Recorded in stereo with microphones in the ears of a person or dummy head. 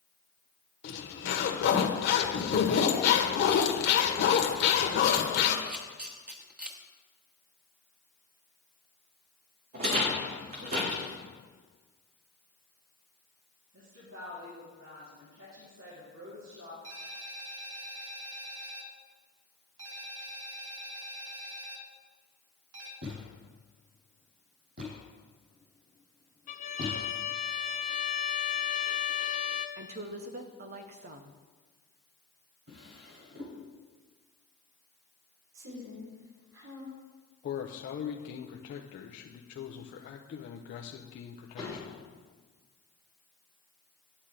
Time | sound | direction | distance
0.8 | a zipper | 70° left (ahead or behind) | 1.5 m
5.7 | a camera shutter | centre (ahead or behind) | 1.1 m
9.7 | a rattle | 45° right (ahead or behind) | 1.7 m
13.7 | a woman speaking | 85° right | 3 m
16.8 | a ringtone | 75° right (ahead or behind) | 1.4 m
23.0 | a thud | 50° right (ahead or behind) | 4.5 m
26.5 | a violin | 35° left (ahead or behind) | 0.7 m
29.8 | a woman speaking | 55° right (ahead or behind) | 0.8 m
32.7 | a drawer | 45° right (ahead or behind) | 2 m
35.5 | a woman speaking | 80° right | 4 m
37.4 | a man speaking | 45° left (ahead or behind) | 0.6 m
41.6 | a door slam | 10° right (ahead or behind) | 4 m